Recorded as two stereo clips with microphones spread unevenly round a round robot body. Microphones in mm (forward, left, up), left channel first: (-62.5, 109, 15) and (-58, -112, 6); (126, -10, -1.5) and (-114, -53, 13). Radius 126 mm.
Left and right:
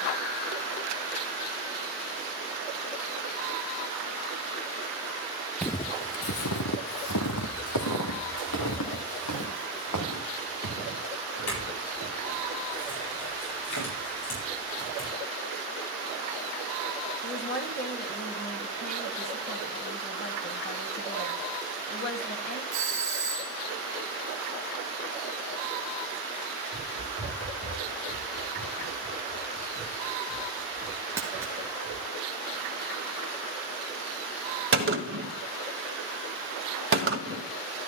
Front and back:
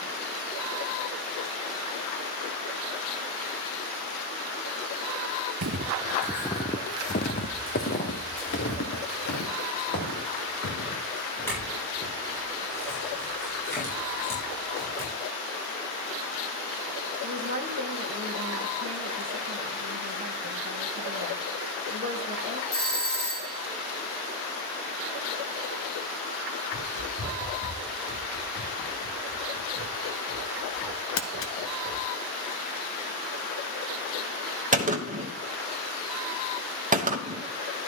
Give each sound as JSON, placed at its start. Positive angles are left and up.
{"t": 5.6, "sound": "footsteps", "azimuth_deg": 175, "distance_m": 0.5}
{"t": 11.5, "sound": "a clink", "azimuth_deg": 90, "distance_m": 8.0}
{"t": 17.2, "sound": "a woman speaking", "azimuth_deg": 130, "distance_m": 2.5}
{"t": 22.7, "sound": "a doorbell", "azimuth_deg": -75, "distance_m": 3.0}
{"t": 26.7, "sound": "running footsteps", "azimuth_deg": 80, "distance_m": 7.5}
{"t": 31.2, "sound": "crumpling", "azimuth_deg": -10, "distance_m": 1.4}
{"t": 34.7, "sound": "a gunshot", "azimuth_deg": -110, "distance_m": 1.5}